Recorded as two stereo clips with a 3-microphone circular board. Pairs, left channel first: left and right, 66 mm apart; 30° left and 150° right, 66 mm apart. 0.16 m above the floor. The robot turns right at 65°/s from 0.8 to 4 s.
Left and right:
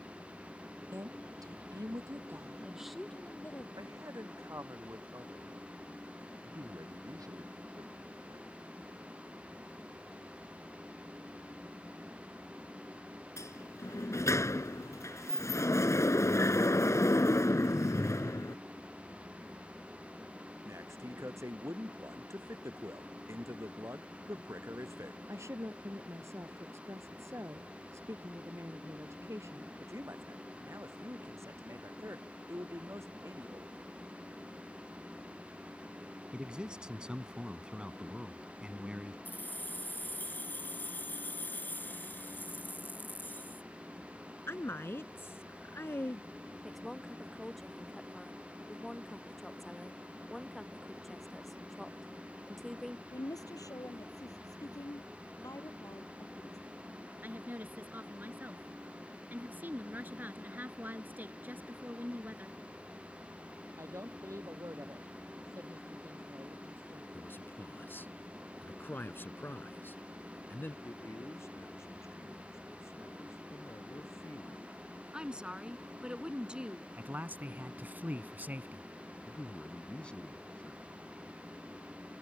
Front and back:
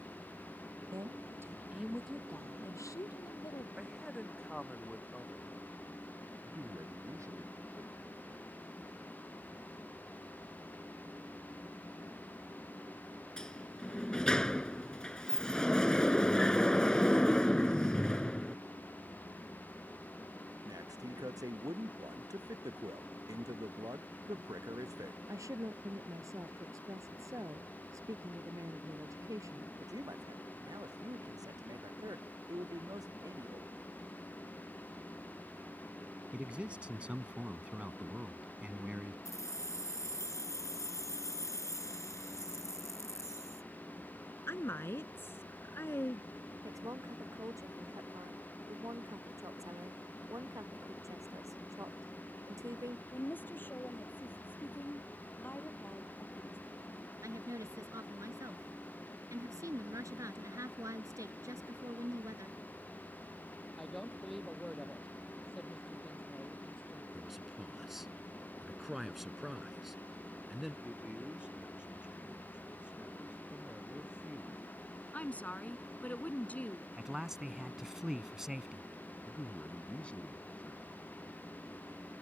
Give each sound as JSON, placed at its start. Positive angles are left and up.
{"t": 0.9, "sound": "a woman speaking", "azimuth_deg": -130}
{"t": 3.8, "sound": "a man speaking", "azimuth_deg": -70}
{"t": 6.4, "sound": "a man speaking", "azimuth_deg": -110}
{"t": 13.4, "sound": "a sliding door", "azimuth_deg": 105}
{"t": 20.6, "sound": "a man speaking", "azimuth_deg": -130}
{"t": 25.3, "sound": "a woman speaking", "azimuth_deg": -125}
{"t": 29.8, "sound": "a man speaking", "azimuth_deg": -135}
{"t": 36.3, "sound": "a man speaking", "azimuth_deg": -130}
{"t": 39.2, "sound": "keys jangling", "azimuth_deg": 35}
{"t": 44.5, "sound": "a woman speaking", "azimuth_deg": 60}
{"t": 46.6, "sound": "a woman speaking", "azimuth_deg": 175}
{"t": 53.1, "sound": "a woman speaking", "azimuth_deg": 85}
{"t": 57.2, "sound": "a woman speaking", "azimuth_deg": -145}
{"t": 63.8, "sound": "a woman speaking", "azimuth_deg": -60}
{"t": 67.1, "sound": "a man speaking", "azimuth_deg": 125}
{"t": 70.8, "sound": "a man speaking", "azimuth_deg": 135}
{"t": 75.1, "sound": "a woman speaking", "azimuth_deg": -25}
{"t": 77.0, "sound": "a man speaking", "azimuth_deg": -75}
{"t": 79.2, "sound": "a man speaking", "azimuth_deg": 55}